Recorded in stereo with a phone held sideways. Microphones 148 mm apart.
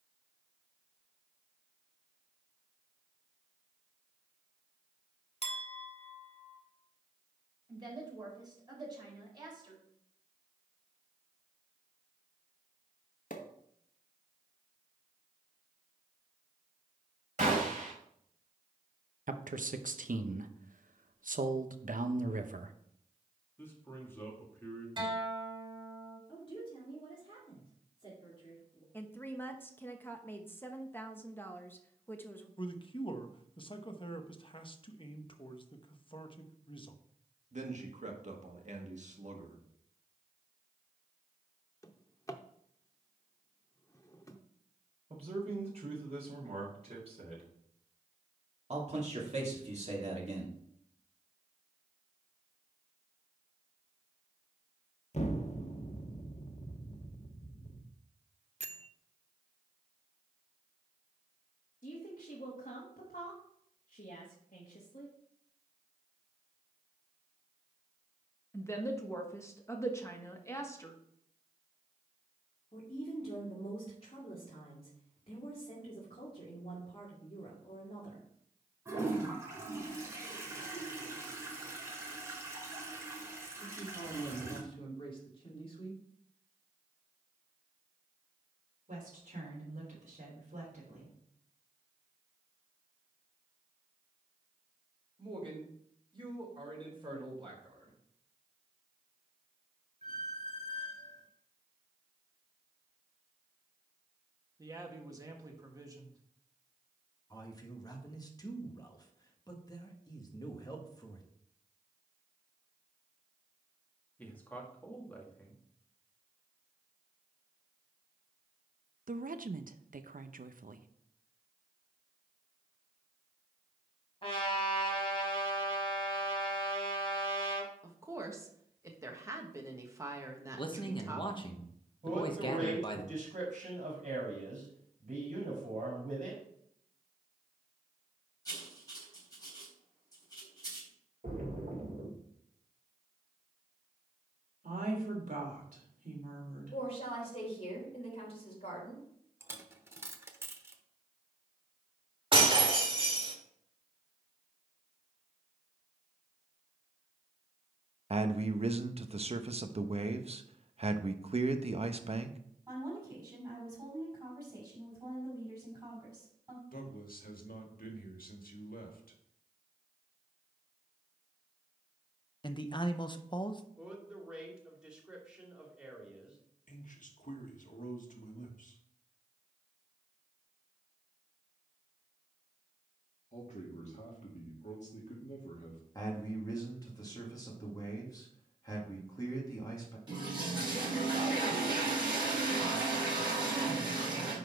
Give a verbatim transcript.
and then the dwarfest of the China aster. Chapter sixteen. Sold Down the River. This brings up a period... Oh, do tell me what has happened, said Gertrude. In three months, Kennicott made seven thousand dollars, which was... For the cure, the psychotherapist has to aim towards the cathartic result. Then she crept up on Andy Slugger. Observing the truth of this remark, Tip said, I'll punch your face if you say that again. Do you think she will come, Papa? She asked anxiously. And then the dwarfest of the China aster. For even during the most troublous times, there were centers of culture in one part of Europe or another. Wants to embrace the chimney sweep? West turned and looked at the shed reflectively. Morgan, you are an infernal blackguard. The Abbey was amply provisioned. I feel ravenous too, Ralph, but there is no help for it. He has caught cold, I think. The regiment, they cried joyfully. Of course, if there had been any fire in that Listening and top, watching, the boys gathered by the description of areas be uniform with it. I forgot, he murmured. Or shall I stay here in the Countess's garden? Had we risen to the surface of the waves? Had we cleared the ice bank? On one occasion, I was holding a conversation with one of the leaders in Congress. Um, Douglas has not been here since you left. And the animals paused? Would the rate of description of areas? Anxious queries arose to my lips. All traders have to be, or else they could never have. Had we risen to the surface of the waves? Had we cleared the ice bank?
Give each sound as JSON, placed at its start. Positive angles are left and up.
{"t": 5.4, "sound": "a clink", "side_deg": 45, "distance_m": 1.7}
{"t": 7.7, "sound": "a woman speaking", "side_deg": -30, "distance_m": 4.0}
{"t": 13.3, "sound": "a pop", "side_deg": 65, "distance_m": 1.0}
{"t": 17.4, "sound": "a gunshot", "side_deg": -55, "distance_m": 5.0}
{"t": 19.3, "sound": "a man speaking", "side_deg": -65, "distance_m": 0.8}
{"t": 23.6, "sound": "a man speaking", "side_deg": 15, "distance_m": 2.5}
{"t": 25.0, "sound": "a guitar", "side_deg": -30, "distance_m": 2.0}
{"t": 26.3, "sound": "a woman speaking", "side_deg": 35, "distance_m": 2.5}
{"t": 28.9, "sound": "a woman speaking", "side_deg": 15, "distance_m": 0.9}
{"t": 32.6, "sound": "a man speaking", "side_deg": 35, "distance_m": 0.9}
{"t": 37.5, "sound": "a man speaking", "side_deg": -55, "distance_m": 1.6}
{"t": 41.8, "sound": "a drawer", "side_deg": 20, "distance_m": 0.7}
{"t": 45.1, "sound": "a man speaking", "side_deg": -45, "distance_m": 3.5}
{"t": 48.7, "sound": "a man speaking", "side_deg": -50, "distance_m": 2.5}
{"t": 55.1, "sound": "an explosion", "side_deg": 50, "distance_m": 0.9}
{"t": 58.6, "sound": "a bell", "side_deg": -50, "distance_m": 0.5}
{"t": 61.8, "sound": "a woman speaking", "side_deg": 60, "distance_m": 1.7}
{"t": 68.5, "sound": "a woman speaking", "side_deg": 20, "distance_m": 1.3}
{"t": 72.7, "sound": "a woman speaking", "side_deg": 40, "distance_m": 2.5}
{"t": 78.8, "sound": "a toilet flushing", "side_deg": -20, "distance_m": 5.0}
{"t": 83.6, "sound": "a man speaking", "side_deg": 35, "distance_m": 3.0}
{"t": 88.9, "sound": "a woman speaking", "side_deg": -55, "distance_m": 3.5}
{"t": 95.2, "sound": "a man speaking", "side_deg": -35, "distance_m": 3.0}
{"t": 100.0, "sound": "a squeak", "side_deg": -55, "distance_m": 2.0}
{"t": 104.6, "sound": "a man speaking", "side_deg": -25, "distance_m": 1.6}
{"t": 107.3, "sound": "a man speaking", "side_deg": 25, "distance_m": 1.5}
{"t": 114.2, "sound": "a man speaking", "side_deg": 10, "distance_m": 2.0}
{"t": 119.1, "sound": "a woman speaking", "side_deg": -70, "distance_m": 0.6}
{"t": 124.2, "sound": "a trumpet", "side_deg": 40, "distance_m": 2.5}
{"t": 127.8, "sound": "a woman speaking", "side_deg": -20, "distance_m": 1.3}
{"t": 130.6, "sound": "a man speaking", "side_deg": 35, "distance_m": 1.1}
{"t": 132.0, "sound": "a man speaking", "side_deg": -55, "distance_m": 5.0}
{"t": 138.4, "sound": "writing", "side_deg": 25, "distance_m": 4.0}
{"t": 141.2, "sound": "a splash", "side_deg": -65, "distance_m": 2.5}
{"t": 144.6, "sound": "a woman speaking", "side_deg": -70, "distance_m": 3.0}
{"t": 146.7, "sound": "a woman speaking", "side_deg": 40, "distance_m": 3.5}
{"t": 149.4, "sound": "a dropped coin", "side_deg": -15, "distance_m": 0.9}
{"t": 152.3, "sound": "breaking glass", "side_deg": -35, "distance_m": 1.5}
{"t": 158.1, "sound": "a man speaking", "side_deg": -45, "distance_m": 0.8}
{"t": 162.7, "sound": "a woman speaking", "side_deg": -25, "distance_m": 5.0}
{"t": 166.7, "sound": "a man speaking", "side_deg": 75, "distance_m": 1.7}
{"t": 172.4, "sound": "a man speaking", "side_deg": 30, "distance_m": 0.7}
{"t": 173.8, "sound": "a man speaking", "side_deg": -5, "distance_m": 2.5}
{"t": 176.7, "sound": "a man speaking", "side_deg": 60, "distance_m": 1.4}
{"t": 183.3, "sound": "a man speaking", "side_deg": 55, "distance_m": 1.8}
{"t": 185.9, "sound": "a man speaking", "side_deg": 25, "distance_m": 2.0}
{"t": 190.1, "sound": "a toilet flushing", "side_deg": -30, "distance_m": 5.0}